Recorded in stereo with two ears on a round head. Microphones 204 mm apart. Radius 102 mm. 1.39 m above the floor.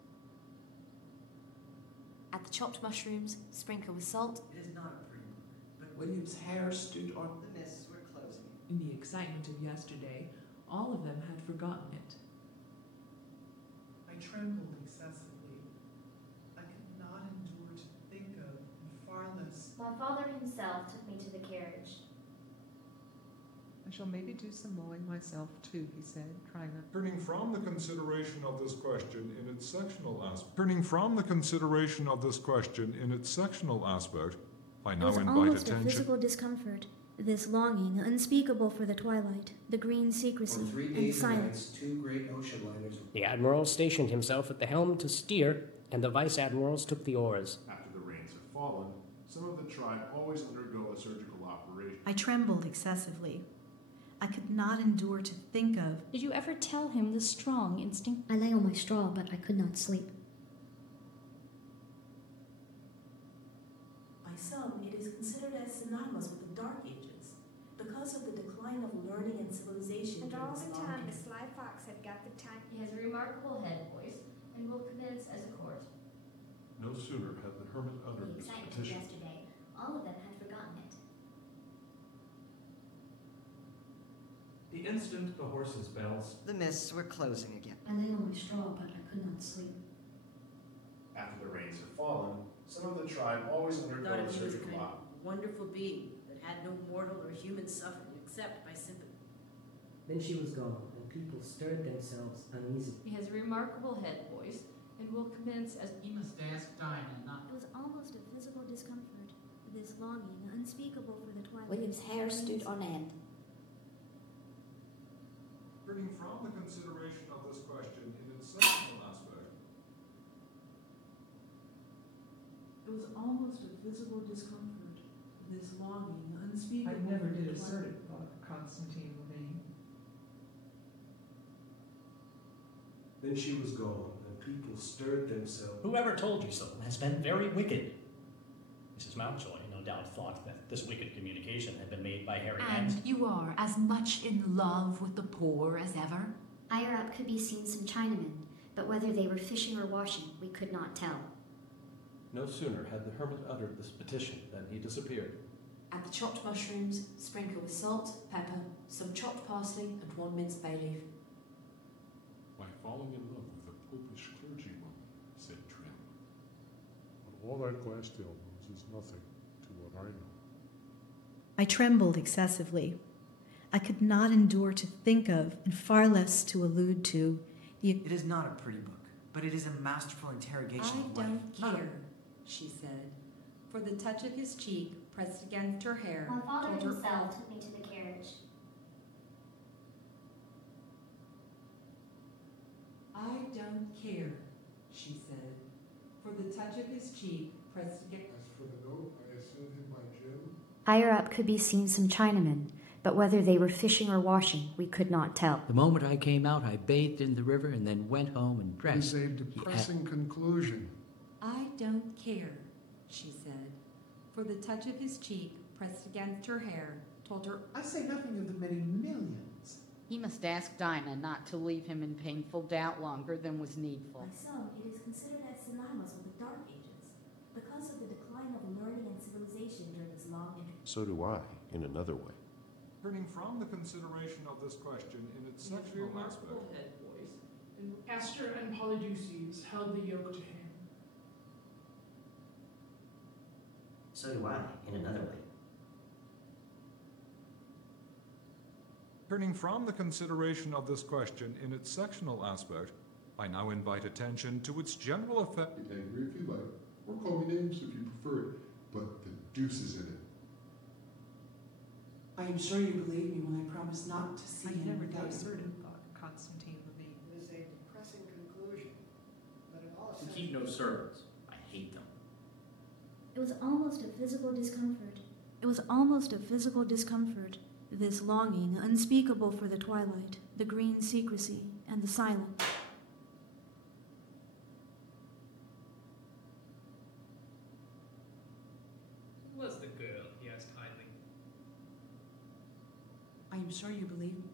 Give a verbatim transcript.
Add the chopped mushrooms, sprinkle with salt. It is not a dream, but William's hair stood on. The mists were closing. In the excitement of yesterday, all of them had forgotten it. I trembled excessively. I could not endure to think of, and far less. My father himself took me to the carriage. I shall maybe do some mowing myself too, he said, trying not. Turning from the consideration of this question in its sectional aspect. Turning from the consideration of this question in its sectional aspect, I now invite attention. It was almost a physical discomfort, this longing unspeakable for the twilight, the green secrecy, for three days and the silence. Two great ocean liners. The admiral stationed himself at the helm to steer, and the vice admirals took the oars. After the rains have fallen, some of the tribe always undergo a surgical operation. I trembled excessively. I could not endure to think of. Did you ever tell him the strong instinct? I lay on my straw, but I could not sleep. By some, it is considered as synonymous with the Dark Ages, because of the decline of learning and civilization. And all the time, the sly fox had got the time. He has a remarkable head voice, and will commence as a court. No sooner had the hermit uttered this petition. Yesterday, all of them had forgotten it. The instant the horses' bells. The mists were closing again. I lay on my straw, but I could not sleep. After the rains had fallen, some of the tribe always undergo a surgical op. A wonderful being that had no mortal or human suffering except by sympathy. Then she was gone, and people stirred themselves uneasily. He has a remarkable head voice, and will commence as. He must ask Dinah, not. It was almost a physical discomfort, this longing unspeakable for the twilight. William's hair stood on end. Turning from the consideration of this question in its sectional aspect. It was almost a physical discomfort, this longing unspeakable. I never did assert it, thought Constantine Levine. Then she was gone, and people stirred themselves. Whoever told you so has been very wicked. Missus Mountjoy no doubt thought that this wicked communication had been made by Harry and... And you are as much in love with the poor as ever? Higher up could be seen some Chinamen, but whether they were fishing or washing, we could not tell. No sooner had the hermit uttered this petition than he disappeared. Add the chopped mushrooms, sprinkle with salt, pepper, some chopped parsley, and one minced bay leaf. By falling in love with a popish clergywoman, said Trim. All that Glassdale knows is nothing to what I know. I trembled excessively. I could not endure to think of, and far less to allude to, the... It is not a pretty book, but it is a masterful interrogation I of life. I don't care, a... she said, for the touch of his cheek pressed against her hair. My father himself her... took me to the carriage. I don't care, she said, for the touch of his cheek pressed against... As for the note I had sent him by Jim... Higher up could be seen some Chinamen, but whether they were fishing or washing, we could not tell. The moment I came out, I bathed in the river and then went home and dressed. It was a depressing conclusion. I don't care, she said, for the touch of his cheek pressed against her hair told her... I say nothing of the many millions. He must ask Dinah not to leave him in painful doubt longer than was needful. By some, it is considered as synonymous with the Dark Ages, because of the decline of learning and civilization during this long interval. So do I, in another way. Turning from the consideration of this question in its sexual aspect. Head voice, and Esther and Polydeuces held the yoke to him. So do I, in another way. Turning from the consideration of this question in its sectional aspect, I now invite attention to its general effect. Angry if you like, or call me names if you prefer it, but the deuce is in it. I am sure you believe me when I promise not to see I him never without certain thought, Constantine Levine. It is a depressing conclusion, but it also... To keep no servants. I hate them. It was almost a physical discomfort. It was almost a physical discomfort, this longing unspeakable for the twilight, the green secrecy, and the silence. Who was the girl? He asked kindly. I am sure you believe me.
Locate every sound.
2.3 s a woman speaking: 85° left, 0.8 m
4.5 s a man speaking: 60° left (ahead or behind), 4.5 m
6.0 s a woman speaking: 75° left (ahead or behind), 3 m
7.4 s a man speaking: 80° left, 3.5 m
8.7 s a woman speaking: 60° left (ahead or behind), 1.0 m
14.1 s a woman speaking: 40° right (ahead or behind), 6.5 m
19.8 s a woman speaking: 10° right (ahead or behind), 3.5 m
23.9 s a woman speaking: 5° left (ahead or behind), 0.8 m
26.9 s a man speaking: 55° right (ahead or behind), 1.6 m
30.6 s a man speaking: 60° left (ahead or behind), 0.6 m
35.0 s a woman speaking: 50° right (ahead or behind), 0.7 m
40.5 s a man speaking: 30° left (ahead or behind), 4 m
43.1 s a man speaking: 25° left (ahead or behind), 0.5 m
47.7 s a man speaking: 75° right (ahead or behind), 1.3 m
52.1 s a woman speaking: 75° right (ahead or behind), 0.8 m
56.1 s a woman speaking: 25° left (ahead or behind), 0.7 m
58.3 s a woman speaking: 35° left (ahead or behind), 0.9 m
64.2 s a woman speaking: 70° left (ahead or behind), 5 m
70.2 s a woman speaking: centre (ahead or behind), 2.5 m
72.7 s a woman speaking: 70° left (ahead or behind), 5.5 m
76.8 s a man speaking: 75° left (ahead or behind), 2.5 m
78.1 s a woman speaking: 60° left (ahead or behind), 4.5 m
84.7 s a man speaking: 55° left (ahead or behind), 3 m
86.5 s a man speaking: 65° left (ahead or behind), 0.8 m
87.8 s a woman speaking: 80° right, 5 m
91.1 s a man speaking: 35° right (ahead or behind), 6 m
93.9 s a woman speaking: 55° left (ahead or behind), 2 m
100.1 s a man speaking: 45° right (ahead or behind), 1.3 m
103.0 s a woman speaking: 75° left (ahead or behind), 1.6 m
106.0 s a woman speaking: 70° right (ahead or behind), 5.5 m
107.5 s a woman speaking: 65° left (ahead or behind), 1.3 m
111.7 s a woman speaking: 25° left (ahead or behind), 1.5 m
115.9 s a man speaking: 60° right (ahead or behind), 4.5 m
118.6 s breaking glass: 65° right (ahead or behind), 4 m
122.8 s a woman speaking: 80° left, 2 m
126.8 s a woman speaking: 10° right (ahead or behind), 2.5 m
133.2 s a man speaking: 70° left (ahead or behind), 3.5 m
135.8 s a man speaking: 30° left (ahead or behind), 1.9 m
142.6 s a woman speaking: 70° right (ahead or behind), 1.1 m
146.7 s a woman speaking: 60° right (ahead or behind), 1.4 m
152.3 s a man speaking: 30° left (ahead or behind), 1.7 m
155.9 s a woman speaking: 85° left, 3 m
162.6 s a man speaking: 30° left (ahead or behind), 1.4 m
167.3 s a man speaking: 15° left (ahead or behind), 0.9 m
171.6 s a woman speaking: 35° left (ahead or behind), 0.5 m
178.0 s a man speaking: 85° right, 1.3 m
180.8 s a woman speaking: 60° right (ahead or behind), 1.6 m
186.3 s a woman speaking: 85° right, 5 m
193.1 s a woman speaking: 80° left, 2 m
198.3 s a man speaking: 85° left, 3 m
200.9 s a woman speaking: 10° right (ahead or behind), 0.6 m
205.7 s a man speaking: 65° left (ahead or behind), 0.6 m
208.8 s a man speaking: 65° left (ahead or behind), 1.0 m
211.4 s a woman speaking: 65° right (ahead or behind), 1.3 m
217.7 s a woman speaking: 15° left (ahead or behind), 2.5 m
220.1 s a woman speaking: 5° right (ahead or behind), 0.7 m
224.2 s a woman speaking: 75° left (ahead or behind), 2 m
230.9 s a man speaking: 20° left (ahead or behind), 0.5 m
233.0 s a man speaking: 80° right, 1.4 m
235.6 s a woman speaking: 60° right (ahead or behind), 1.7 m
238.1 s a woman speaking: 35° right (ahead or behind), 5 m
244.2 s a man speaking: 75° left (ahead or behind), 3.5 m
249.3 s a man speaking: 60° right (ahead or behind), 0.6 m
255.8 s a man speaking: 35° right (ahead or behind), 3 m
262.4 s a woman speaking: 15° right (ahead or behind), 4 m
264.6 s a woman speaking: 85° left, 1.8 m
267.2 s a man speaking: 40° right (ahead or behind), 3.5 m
270.2 s a man speaking: 70° left (ahead or behind), 2.5 m
273.4 s a woman speaking: 40° right (ahead or behind), 2 m
275.6 s a woman speaking: 75° right (ahead or behind), 0.7 m
282.6 s a clap: 65° right (ahead or behind), 2.5 m
289.4 s a man speaking: 55° left (ahead or behind), 3 m
293.5 s a woman speaking: 60° left (ahead or behind), 1.2 m